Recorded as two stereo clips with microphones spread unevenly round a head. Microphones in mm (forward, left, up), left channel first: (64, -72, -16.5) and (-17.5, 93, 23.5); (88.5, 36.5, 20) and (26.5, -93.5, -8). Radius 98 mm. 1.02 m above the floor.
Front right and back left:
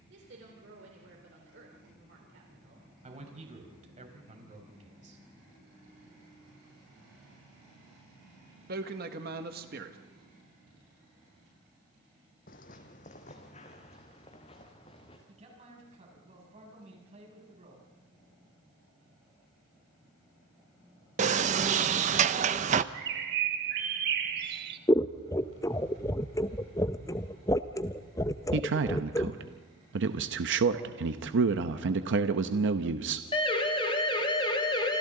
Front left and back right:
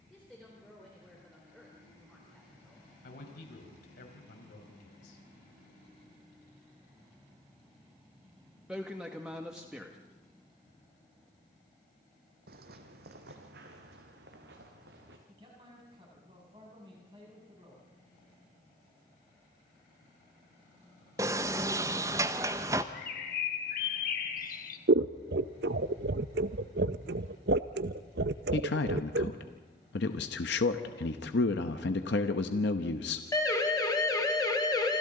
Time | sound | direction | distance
0.1 | a woman speaking | 155° left | 3.5 m
3.0 | a man speaking | 65° left | 4.5 m
8.7 | a man speaking | 165° left | 1.8 m
12.5 | footsteps | 115° right | 1.8 m
15.3 | a man speaking | 175° left | 6.5 m
21.2 | a sliding door | 175° left | 0.5 m
22.9 | a bird | 100° left | 1.4 m
24.9 | scissors | 140° right | 0.5 m
28.5 | a man speaking | 90° left | 1.0 m
33.3 | a siren | 5° right | 3 m